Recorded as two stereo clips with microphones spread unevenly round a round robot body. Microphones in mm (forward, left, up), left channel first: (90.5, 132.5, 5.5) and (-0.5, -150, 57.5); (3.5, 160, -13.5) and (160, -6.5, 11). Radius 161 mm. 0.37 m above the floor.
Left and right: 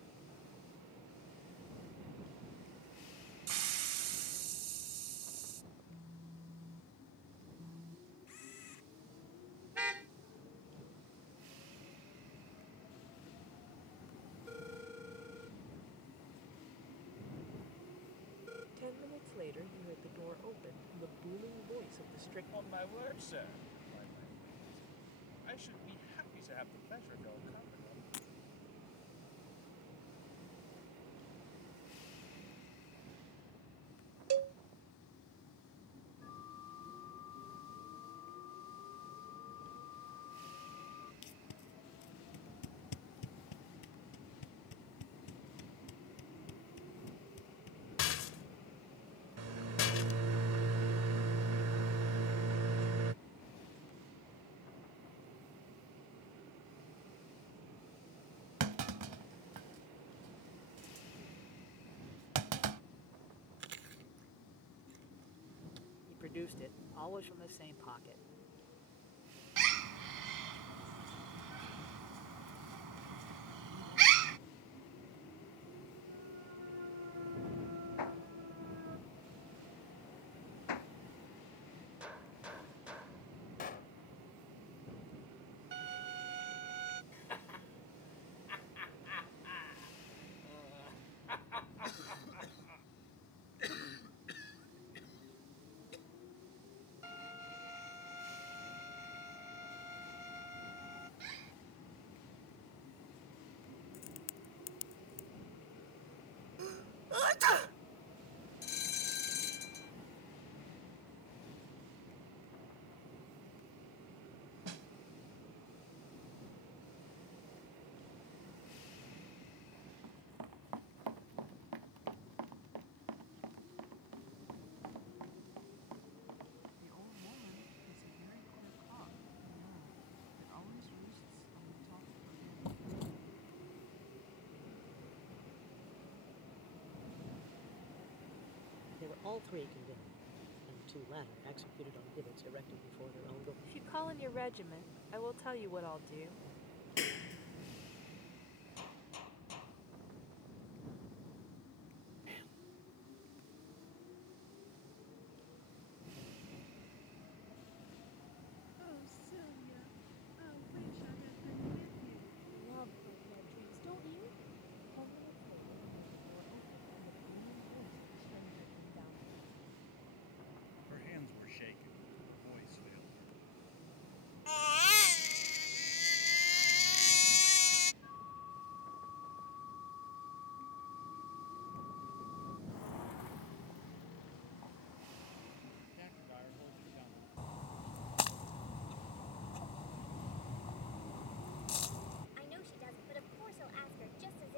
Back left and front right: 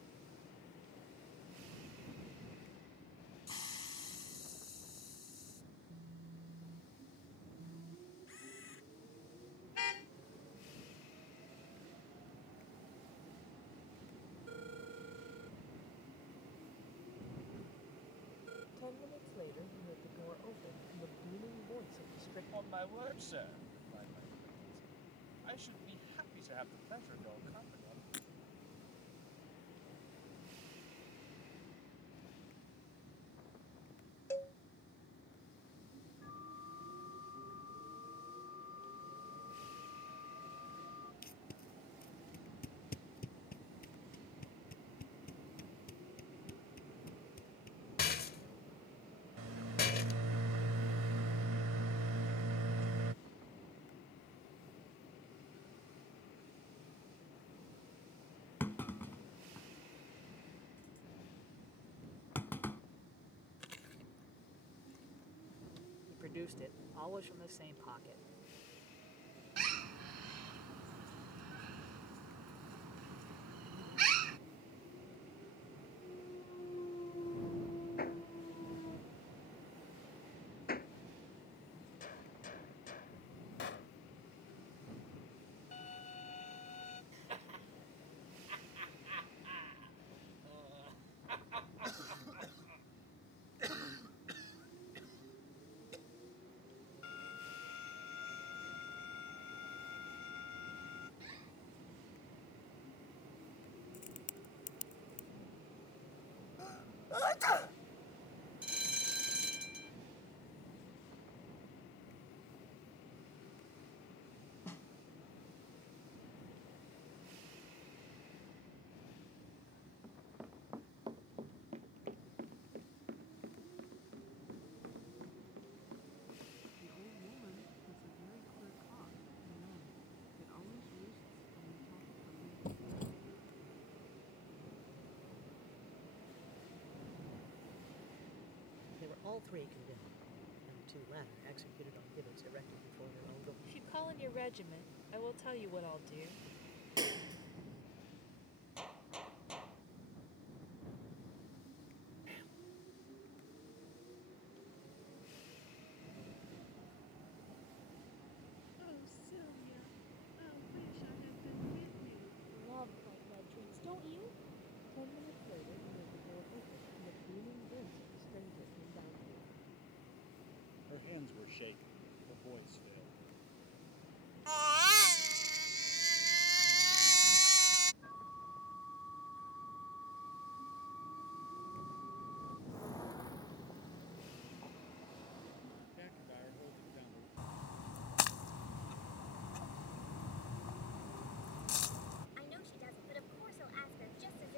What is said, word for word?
Ten minutes later, he heard the door open and the booming voice of the stricken... On my word, sir, replied my acquaintance, I should be happy to have the pleasure of your company. Produced it, always from the same pocket. They were all three condemned, and the two latter executed on gibbets erected before their own doors. If you call in your regiment, I will tell you what I'll do. Oh, Sylvia, I wish I had been with you. Love my legends, don't you? Ten minutes later, when the door opened, and the booming voice of the stranger came down to her. Her hands were shaking. Her voice failed. Tachydier holding down. I know she doesn't, but of course I'll ask her just as if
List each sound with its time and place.
3.5 s a hiss: 155° right
5.7 s a phone buzzing: 20° right
8.3 s a camera shutter: 105° left
9.7 s a car horn: 170° left
14.5 s a phone ringing: 25° right
18.8 s a woman speaking: 165° right
22.5 s a man speaking: 15° left
28.1 s breaking glass: 100° left
34.3 s a cowbell: 150° right
36.2 s a flute: 105° left
41.2 s tape being pulled: 85° left
48.0 s a rattle: 100° left
49.4 s a microwave: 75° right
58.6 s a clunk: 145° right
63.6 s chewing: 145° right
66.1 s a man speaking: 30° left
69.6 s a bird: 85° right
76.0 s a clunk: 160° right
78.0 s hammering: 85° left
82.0 s a gunshot: 160° left
83.6 s a pop: 120° left
85.7 s a violin: 165° right
87.1 s laughter: 5° left
91.8 s a cough: 30° left
97.0 s a violin: 170° left
101.2 s a bird: 120° right
103.9 s a crack: 90° left
106.6 s a sneeze: 150° right
108.6 s a bell: 40° left
114.7 s a snare drum: 145° right
120.0 s running footsteps: 140° right; by 126.7 s 100° right
126.8 s a woman speaking: 140° right
132.7 s a squeak: 80° left
139.0 s a man speaking: 35° right
143.6 s a woman speaking: 140° left
147.0 s a clap: 25° left
148.8 s a gunshot: 40° left
152.3 s whispering: 45° right
158.8 s a woman speaking: 125° left
162.5 s a woman speaking: 15° left
164.9 s a woman speaking: 80° left
170.9 s a man speaking: 70° left
174.5 s a baby crying: 25° left
178.0 s a flute: 45° left
182.7 s footsteps: 55° left; by 185.9 s 65° left
186.0 s a man speaking: 100° left
187.4 s a splash: 145° left
192.4 s a woman speaking: 125° left